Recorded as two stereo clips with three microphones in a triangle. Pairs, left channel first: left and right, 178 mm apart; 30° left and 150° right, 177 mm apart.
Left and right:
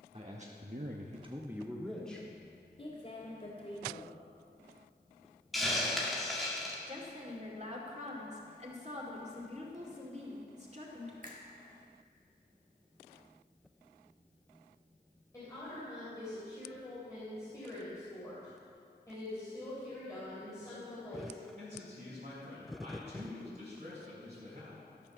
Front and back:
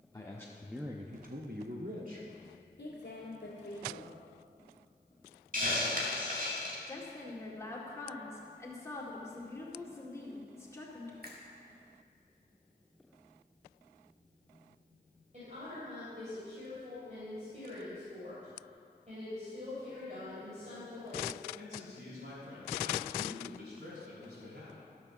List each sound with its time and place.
0.1 s a man speaking: 40° right, 1.3 m; by 2.3 s 175° left, 1.8 m
2.8 s a woman speaking: 35° left, 1.9 m
5.5 s a hiss: straight behind, 2 m
6.9 s a woman speaking: 45° right, 2 m
11.2 s a finger snap: 125° right, 1.7 m
15.3 s a woman speaking: 160° left, 3.5 m
21.6 s a man speaking: 135° right, 3.5 m